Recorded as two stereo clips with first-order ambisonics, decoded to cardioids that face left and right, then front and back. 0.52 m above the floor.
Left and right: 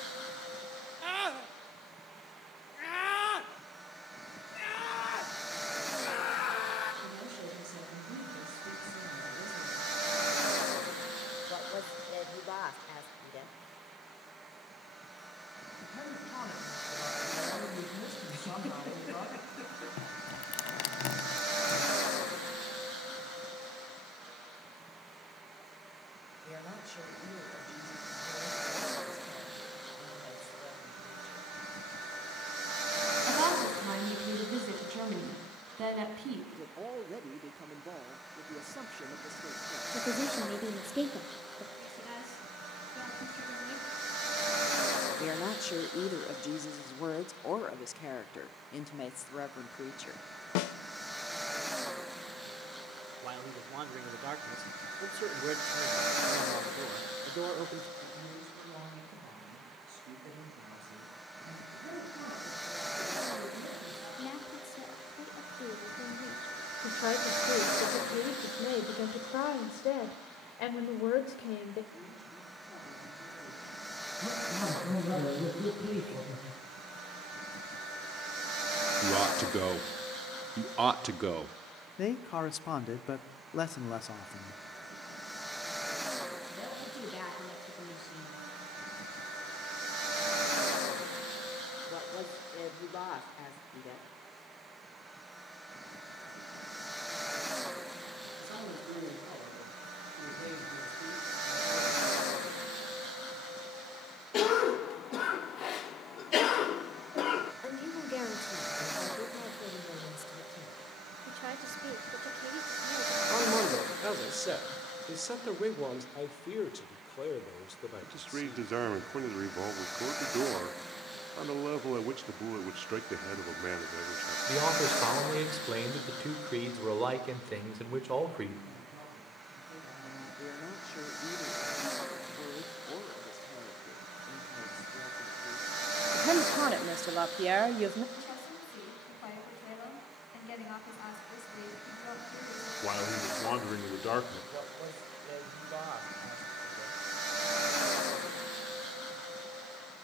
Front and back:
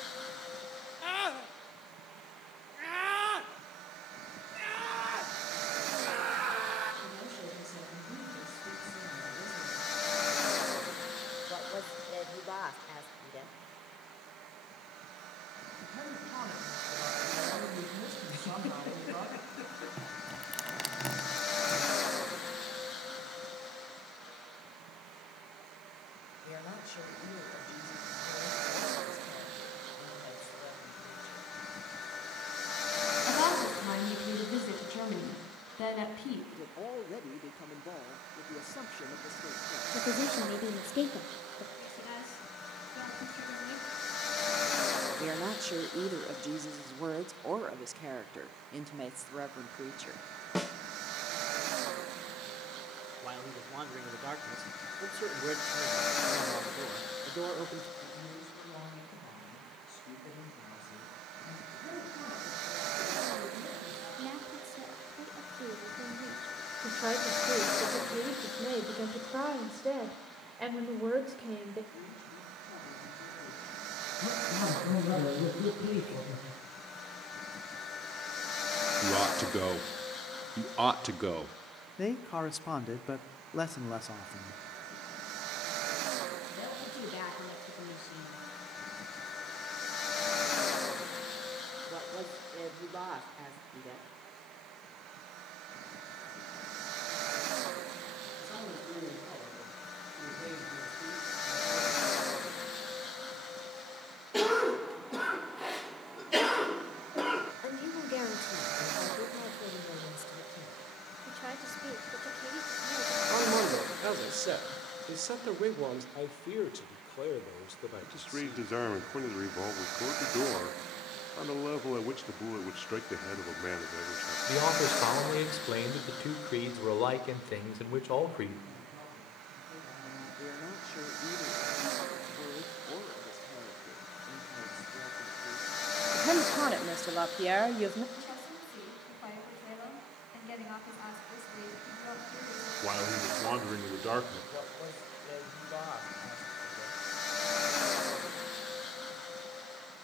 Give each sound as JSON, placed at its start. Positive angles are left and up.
{"t": 1.0, "sound": "a scream", "azimuth_deg": -35, "distance_m": 1.0}
{"t": 7.0, "sound": "a woman speaking", "azimuth_deg": -105, "distance_m": 8.0}
{"t": 11.5, "sound": "a woman speaking", "azimuth_deg": 65, "distance_m": 1.6}
{"t": 15.8, "sound": "a woman speaking", "azimuth_deg": 155, "distance_m": 5.0}
{"t": 18.3, "sound": "a giggle", "azimuth_deg": 5, "distance_m": 5.5}
{"t": 20.0, "sound": "dripping", "azimuth_deg": 105, "distance_m": 0.8}
{"t": 26.4, "sound": "a woman speaking", "azimuth_deg": 0, "distance_m": 3.0}
{"t": 33.3, "sound": "a woman speaking", "azimuth_deg": -35, "distance_m": 4.0}
{"t": 36.5, "sound": "a man speaking", "azimuth_deg": -30, "distance_m": 0.8}
{"t": 39.9, "sound": "a woman speaking", "azimuth_deg": 0, "distance_m": 1.2}
{"t": 41.8, "sound": "a woman speaking", "azimuth_deg": -15, "distance_m": 6.5}
{"t": 45.2, "sound": "a woman speaking", "azimuth_deg": 125, "distance_m": 0.8}
{"t": 50.5, "sound": "a snare drum", "azimuth_deg": 90, "distance_m": 0.5}
{"t": 53.2, "sound": "a man speaking", "azimuth_deg": -120, "distance_m": 1.2}
{"t": 58.0, "sound": "a woman speaking", "azimuth_deg": -55, "distance_m": 9.0}
{"t": 61.7, "sound": "a woman speaking", "azimuth_deg": -130, "distance_m": 9.0}
{"t": 64.2, "sound": "a woman speaking", "azimuth_deg": 135, "distance_m": 1.5}
{"t": 66.8, "sound": "a woman speaking", "azimuth_deg": 100, "distance_m": 1.5}
{"t": 71.9, "sound": "a woman speaking", "azimuth_deg": 5, "distance_m": 7.0}
{"t": 74.2, "sound": "a man speaking", "azimuth_deg": 0, "distance_m": 6.0}
{"t": 79.0, "sound": "a man speaking", "azimuth_deg": -120, "distance_m": 0.7}
{"t": 82.0, "sound": "a man speaking", "azimuth_deg": 70, "distance_m": 0.8}
{"t": 86.6, "sound": "a woman speaking", "azimuth_deg": 10, "distance_m": 6.0}
{"t": 91.9, "sound": "a woman speaking", "azimuth_deg": 115, "distance_m": 1.7}
{"t": 98.4, "sound": "a man speaking", "azimuth_deg": -95, "distance_m": 6.5}
{"t": 104.3, "sound": "a cough", "azimuth_deg": 90, "distance_m": 0.7}
{"t": 107.6, "sound": "a woman speaking", "azimuth_deg": 20, "distance_m": 1.7}
{"t": 111.3, "sound": "a woman speaking", "azimuth_deg": -105, "distance_m": 1.2}
{"t": 113.3, "sound": "a man speaking", "azimuth_deg": -175, "distance_m": 1.5}
{"t": 116.2, "sound": "a man speaking", "azimuth_deg": 30, "distance_m": 1.4}
{"t": 118.0, "sound": "a man speaking", "azimuth_deg": -70, "distance_m": 0.8}
{"t": 124.5, "sound": "a man speaking", "azimuth_deg": -15, "distance_m": 2.0}
{"t": 128.7, "sound": "a woman speaking", "azimuth_deg": -125, "distance_m": 10.0}
{"t": 130.4, "sound": "a woman speaking", "azimuth_deg": 40, "distance_m": 1.1}
{"t": 136.1, "sound": "a woman speaking", "azimuth_deg": -110, "distance_m": 0.7}
{"t": 138.2, "sound": "a woman speaking", "azimuth_deg": 55, "distance_m": 5.0}
{"t": 142.8, "sound": "a man speaking", "azimuth_deg": 115, "distance_m": 1.4}
{"t": 144.5, "sound": "a woman speaking", "azimuth_deg": -50, "distance_m": 2.0}